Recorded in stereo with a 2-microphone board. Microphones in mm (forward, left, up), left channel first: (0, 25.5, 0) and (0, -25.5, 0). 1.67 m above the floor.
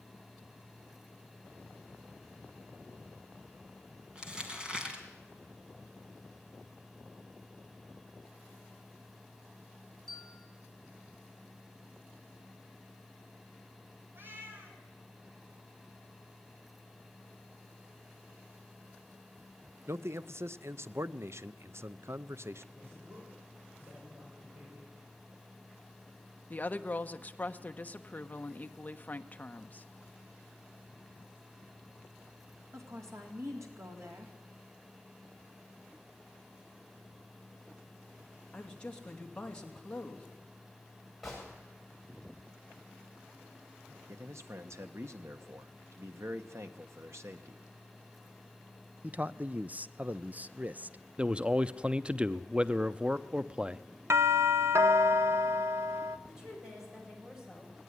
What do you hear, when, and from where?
4.2 s crumpling: 20° right (ahead or behind), 3 m
10.1 s a bell: 15° left (ahead or behind), 4.5 m
14.1 s a cat meowing: 45° right (ahead or behind), 4.5 m
19.9 s a man speaking: 60° right (ahead or behind), 0.6 m
22.8 s a man speaking: 55° right (ahead or behind), 8 m
26.5 s a woman speaking: 35° left (ahead or behind), 1.1 m
32.7 s a woman speaking: 85° right, 4 m
38.5 s a man speaking: 15° left (ahead or behind), 3 m
41.2 s a gunshot: centre (ahead or behind), 8 m
44.1 s a man speaking: 65° right (ahead or behind), 1.5 m
49.0 s a man speaking: 35° right (ahead or behind), 0.6 m
51.2 s a man speaking: 20° right (ahead or behind), 0.6 m
54.1 s a doorbell: 65° right (ahead or behind), 1.1 m
56.3 s a woman speaking: 15° right (ahead or behind), 8 m